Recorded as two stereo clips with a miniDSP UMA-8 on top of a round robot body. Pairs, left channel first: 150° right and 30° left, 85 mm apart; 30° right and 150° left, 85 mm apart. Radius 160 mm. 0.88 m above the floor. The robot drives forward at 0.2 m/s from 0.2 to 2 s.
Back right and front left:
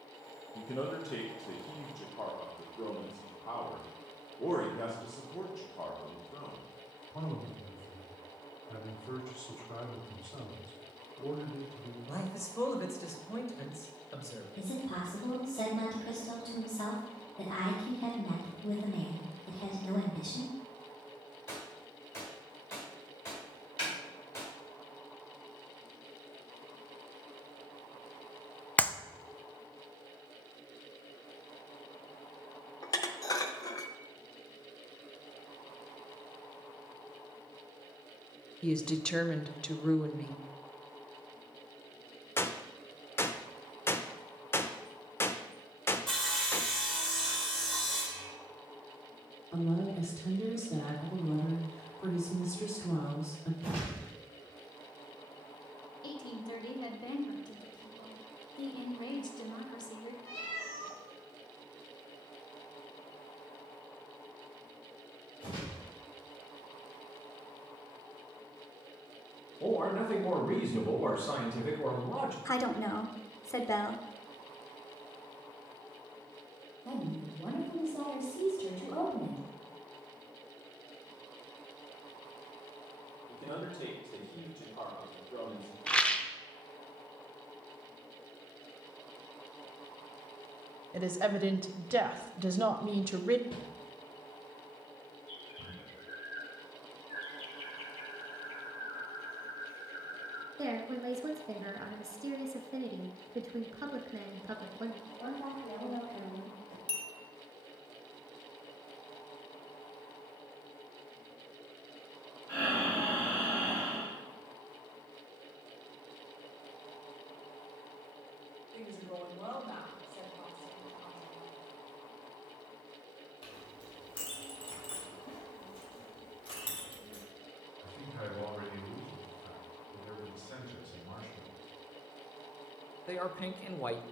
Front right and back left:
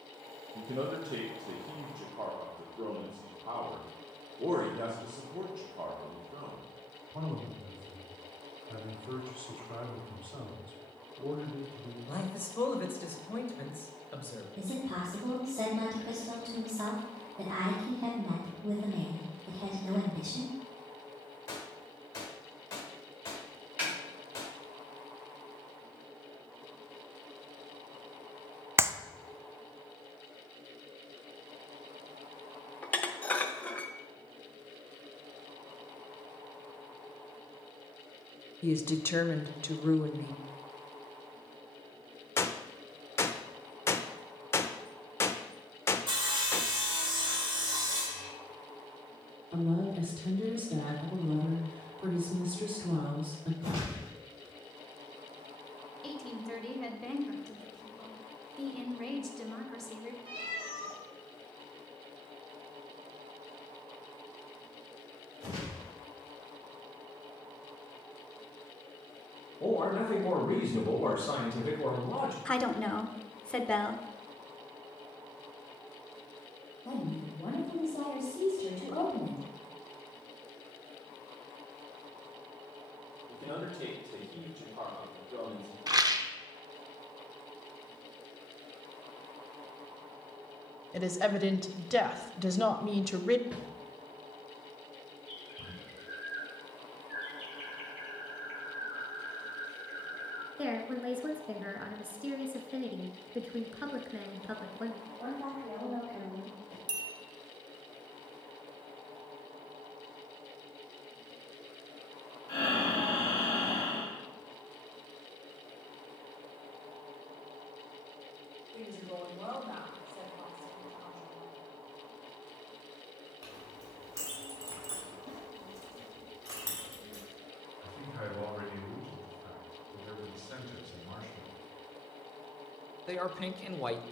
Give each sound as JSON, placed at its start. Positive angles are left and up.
{"t": 0.6, "sound": "a man speaking", "azimuth_deg": 160, "distance_m": 0.9}
{"t": 7.1, "sound": "a man speaking", "azimuth_deg": 165, "distance_m": 2.5}
{"t": 12.1, "sound": "a man speaking", "azimuth_deg": -95, "distance_m": 1.4}
{"t": 14.6, "sound": "a woman speaking", "azimuth_deg": -170, "distance_m": 1.4}
{"t": 21.5, "sound": "a gunshot", "azimuth_deg": -90, "distance_m": 0.5}
{"t": 23.8, "sound": "a snare drum", "azimuth_deg": -140, "distance_m": 2.5}
{"t": 28.8, "sound": "a clap", "azimuth_deg": 155, "distance_m": 0.6}
{"t": 32.8, "sound": "dishes clattering", "azimuth_deg": -105, "distance_m": 0.6}
{"t": 38.6, "sound": "a woman speaking", "azimuth_deg": -75, "distance_m": 0.8}
{"t": 42.4, "sound": "a gunshot", "azimuth_deg": -90, "distance_m": 0.6}
{"t": 46.1, "sound": "sawing", "azimuth_deg": 125, "distance_m": 1.4}
{"t": 49.5, "sound": "a woman speaking", "azimuth_deg": 155, "distance_m": 2.5}
{"t": 53.6, "sound": "a whoosh", "azimuth_deg": 135, "distance_m": 0.9}
{"t": 56.0, "sound": "a woman speaking", "azimuth_deg": -115, "distance_m": 1.3}
{"t": 60.2, "sound": "a cat meowing", "azimuth_deg": 150, "distance_m": 1.3}
{"t": 65.4, "sound": "a whoosh", "azimuth_deg": -165, "distance_m": 3.0}
{"t": 69.6, "sound": "a man speaking", "azimuth_deg": -95, "distance_m": 1.7}
{"t": 72.5, "sound": "a woman speaking", "azimuth_deg": -105, "distance_m": 0.8}
{"t": 76.8, "sound": "a woman speaking", "azimuth_deg": -95, "distance_m": 1.8}
{"t": 83.3, "sound": "a man speaking", "azimuth_deg": -175, "distance_m": 3.5}
{"t": 85.9, "sound": "a rattle", "azimuth_deg": 135, "distance_m": 0.7}
{"t": 90.9, "sound": "a woman speaking", "azimuth_deg": 55, "distance_m": 0.6}
{"t": 93.5, "sound": "a whoosh", "azimuth_deg": -135, "distance_m": 0.7}
{"t": 95.3, "sound": "a bird", "azimuth_deg": -140, "distance_m": 4.0}
{"t": 100.6, "sound": "a woman speaking", "azimuth_deg": 80, "distance_m": 1.0}
{"t": 105.2, "sound": "a woman speaking", "azimuth_deg": -160, "distance_m": 3.5}
{"t": 106.9, "sound": "a bell", "azimuth_deg": 135, "distance_m": 0.9}
{"t": 112.5, "sound": "breathing", "azimuth_deg": -85, "distance_m": 1.6}
{"t": 118.7, "sound": "a woman speaking", "azimuth_deg": -175, "distance_m": 3.0}
{"t": 123.4, "sound": "a clink", "azimuth_deg": -160, "distance_m": 1.5}
{"t": 127.8, "sound": "a man speaking", "azimuth_deg": -165, "distance_m": 3.5}
{"t": 133.1, "sound": "a man speaking", "azimuth_deg": -115, "distance_m": 0.7}